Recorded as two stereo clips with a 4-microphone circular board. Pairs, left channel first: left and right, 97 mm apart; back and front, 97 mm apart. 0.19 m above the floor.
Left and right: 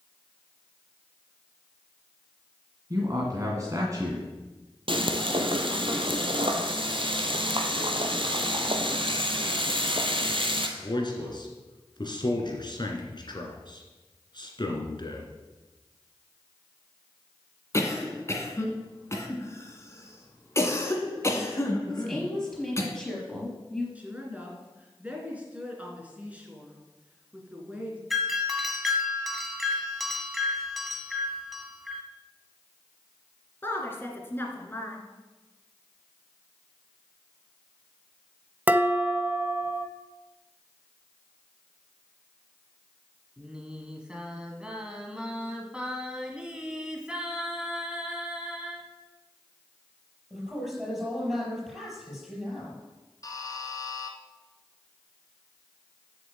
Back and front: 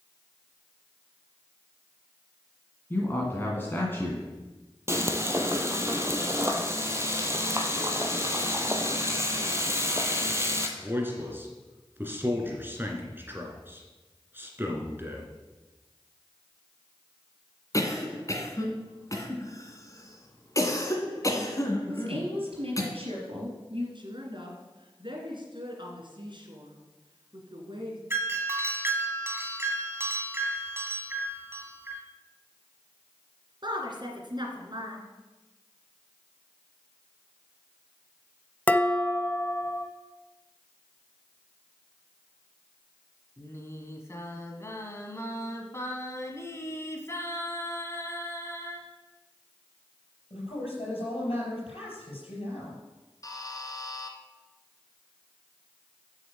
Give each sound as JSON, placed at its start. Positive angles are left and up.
{"t": 2.9, "sound": "a man speaking", "azimuth_deg": -125, "distance_m": 2.0}
{"t": 4.9, "sound": "frying", "azimuth_deg": -60, "distance_m": 1.1}
{"t": 10.8, "sound": "a man speaking", "azimuth_deg": 65, "distance_m": 2.0}
{"t": 17.7, "sound": "a cough", "azimuth_deg": 140, "distance_m": 2.0}
{"t": 21.9, "sound": "a woman speaking", "azimuth_deg": 5, "distance_m": 4.5}
{"t": 23.9, "sound": "a woman speaking", "azimuth_deg": -15, "distance_m": 2.5}
{"t": 28.1, "sound": "a doorbell", "azimuth_deg": 0, "distance_m": 1.6}
{"t": 33.6, "sound": "a woman speaking", "azimuth_deg": 30, "distance_m": 2.5}
{"t": 38.7, "sound": "dishes clattering", "azimuth_deg": -135, "distance_m": 0.7}
{"t": 43.4, "sound": "singing", "azimuth_deg": -160, "distance_m": 1.4}
{"t": 50.3, "sound": "a man speaking", "azimuth_deg": -175, "distance_m": 5.0}
{"t": 53.2, "sound": "a buzzer", "azimuth_deg": 135, "distance_m": 1.2}